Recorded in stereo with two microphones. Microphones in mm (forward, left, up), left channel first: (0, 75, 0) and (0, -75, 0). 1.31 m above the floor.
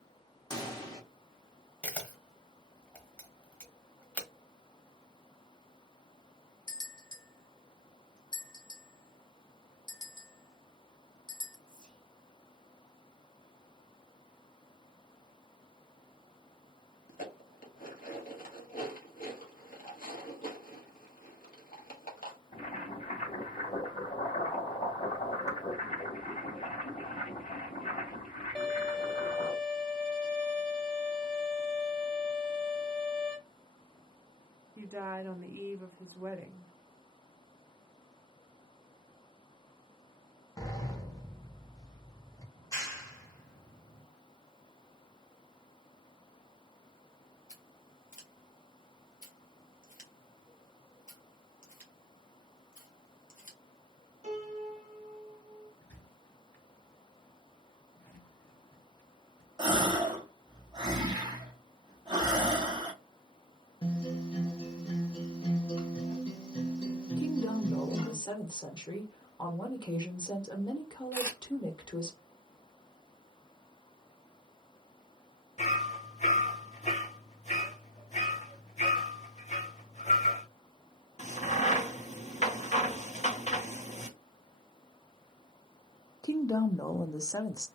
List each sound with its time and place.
0.5 s a pop: 25° left (ahead or behind), 1.4 m
1.8 s a camera shutter: 10° left (ahead or behind), 1.2 m
6.7 s a bell: 25° left (ahead or behind), 0.9 m
11.7 s whispering: 5° left (ahead or behind), 1.8 m
17.1 s dishes clattering: 65° left (ahead or behind), 1.1 m
22.5 s boiling: 50° left (ahead or behind), 1.7 m
28.6 s a violin: 10° left (ahead or behind), 1.7 m
34.8 s a woman speaking: 15° right (ahead or behind), 0.5 m
40.6 s a sliding door: 25° left (ahead or behind), 0.9 m
42.5 s a clap: 20° left (ahead or behind), 1.6 m
47.5 s scissors: 60° left (ahead or behind), 1.1 m
54.2 s a piano: 45° right (ahead or behind), 0.8 m
55.8 s a squeak: 10° left (ahead or behind), 1.5 m
59.6 s a gasp: 25° right (ahead or behind), 0.9 m
63.8 s a guitar: 35° left (ahead or behind), 1.2 m
67.2 s a woman speaking: 30° left (ahead or behind), 1.1 m
71.1 s a camera shutter: 15° left (ahead or behind), 1.7 m
75.6 s hammering: 50° left (ahead or behind), 0.9 m
81.2 s a crack: 50° left (ahead or behind), 1.2 m
86.2 s a woman speaking: 20° left (ahead or behind), 0.5 m